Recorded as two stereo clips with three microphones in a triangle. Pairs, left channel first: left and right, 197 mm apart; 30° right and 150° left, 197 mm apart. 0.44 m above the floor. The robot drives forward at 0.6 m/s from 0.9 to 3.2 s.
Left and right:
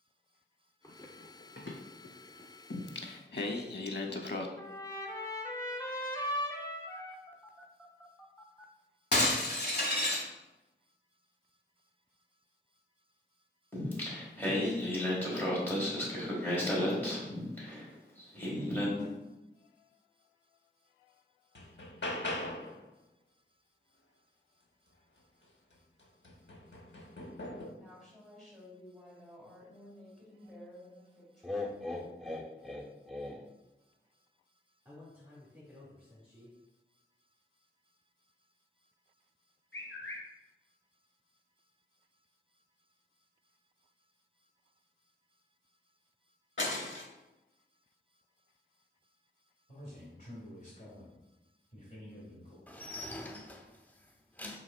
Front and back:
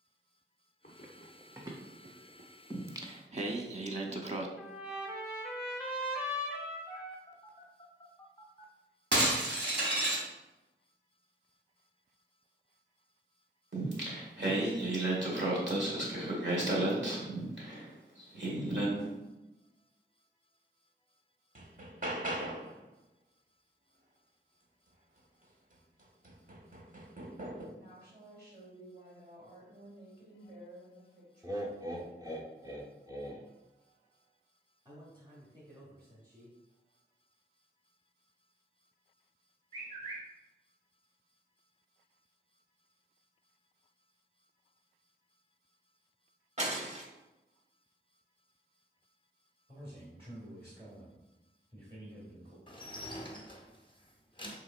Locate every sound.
0.8 s running footsteps: 20° left, 1.7 m; by 2.5 s 130° left, 2 m
2.7 s singing: 65° left, 0.5 m; by 4.5 s 105° left, 0.5 m
4.6 s a trumpet: 70° left, 0.7 m
7.3 s a phone buzzing: 15° left, 0.7 m
9.1 s breaking glass: 120° left, 1.0 m
13.7 s singing: 170° left, 1.4 m
19.0 s a whoosh: 160° left, 1.9 m
21.6 s hammering: 105° left, 0.6 m
27.8 s a woman speaking: straight behind, 2 m
31.4 s laughter: straight behind, 0.7 m
34.9 s a man speaking: 160° right, 1.1 m
39.7 s a bird: 95° left, 2 m
46.6 s breaking glass: 100° left, 0.8 m
49.7 s a man speaking: 105° left, 1.5 m
52.7 s dishes clattering: 15° left, 0.6 m